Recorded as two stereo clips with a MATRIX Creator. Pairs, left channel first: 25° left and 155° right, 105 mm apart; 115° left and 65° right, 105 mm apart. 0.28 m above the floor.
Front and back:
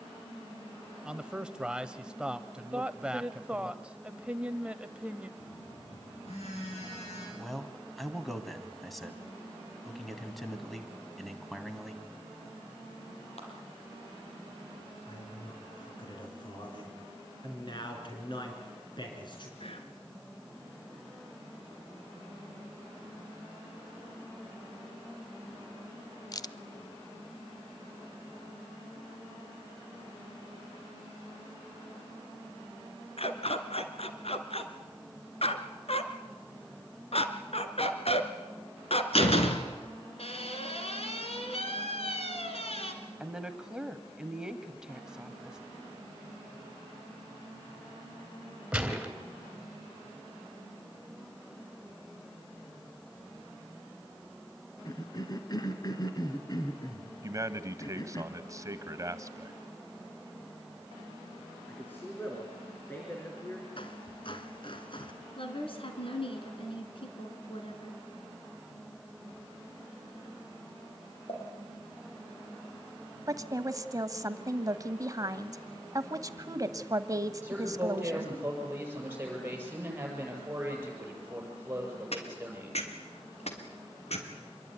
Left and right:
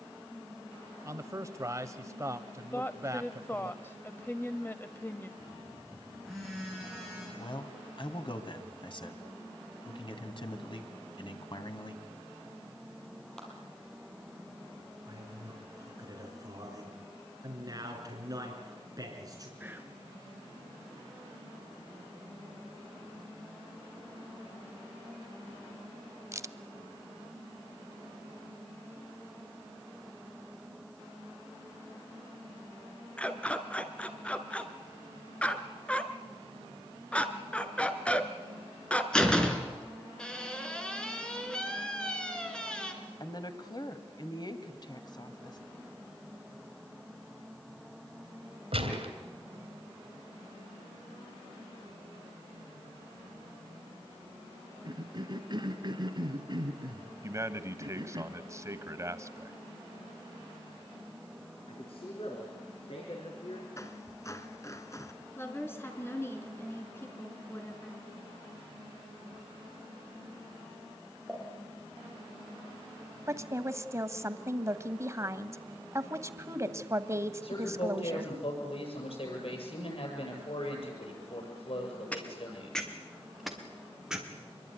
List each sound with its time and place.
1.1 s a man speaking: 85° right, 1.0 m
2.7 s a woman speaking: 140° left, 0.9 m
5.4 s a phone buzzing: 25° left, 7.5 m
7.4 s a man speaking: 110° left, 2 m
13.4 s a clap: 25° left, 5 m
15.1 s a man speaking: 15° right, 4.5 m
19.6 s whispering: 5° left, 3.5 m
26.3 s a crack: 20° right, 0.5 m
33.2 s a dog barking: 35° left, 1.6 m
39.1 s a door slam: 30° left, 2.5 m
43.2 s a woman speaking: 125° left, 1.5 m
48.7 s a gunshot: 75° right, 3 m
54.9 s a cough: 25° right, 3 m
57.2 s a man speaking: 115° right, 1.3 m
61.7 s a man speaking: 95° left, 4.5 m
63.8 s a squeak: 55° left, 1.9 m
65.4 s a woman speaking: 45° left, 4 m
71.3 s a pop: 25° left, 7.5 m
73.3 s a woman speaking: 120° right, 1.3 m
77.4 s a man speaking: 130° left, 8.5 m
82.1 s footsteps: 35° left, 3.5 m; by 84.3 s 15° left, 4 m